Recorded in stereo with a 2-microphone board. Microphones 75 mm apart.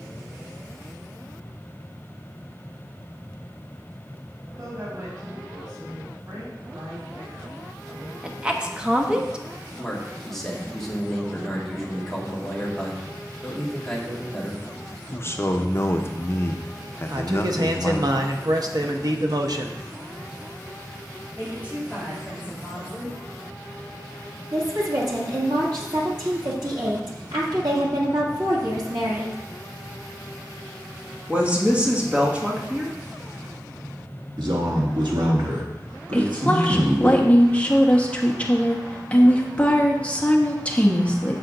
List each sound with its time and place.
4.5 s a woman speaking: 75° right (ahead or behind), 4.5 m
8.2 s a woman speaking: 15° right (ahead or behind), 1.0 m
9.8 s a man speaking: 5° left (ahead or behind), 1.8 m
15.1 s a man speaking: 35° left (ahead or behind), 0.6 m
17.1 s a man speaking: 60° right (ahead or behind), 0.9 m
21.3 s a woman speaking: 20° right (ahead or behind), 3.5 m
24.5 s a woman speaking: 65° right (ahead or behind), 2 m
31.3 s a woman speaking: 20° right (ahead or behind), 1.6 m
34.4 s a man speaking: 75° right (ahead or behind), 1.4 m
36.1 s a woman speaking: 15° left (ahead or behind), 1.2 m